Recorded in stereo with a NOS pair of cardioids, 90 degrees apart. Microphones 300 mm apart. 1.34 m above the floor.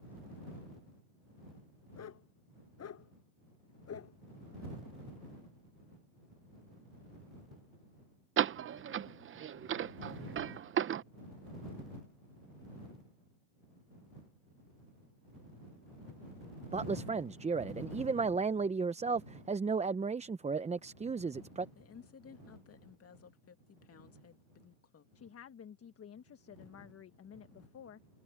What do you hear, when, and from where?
2.0 s a dog barking: 60° left; by 4.2 s 50° left
8.4 s a door slam: 45° right
16.7 s a man speaking: 20° right
21.8 s a woman speaking: 50° left
25.1 s a woman speaking: 50° left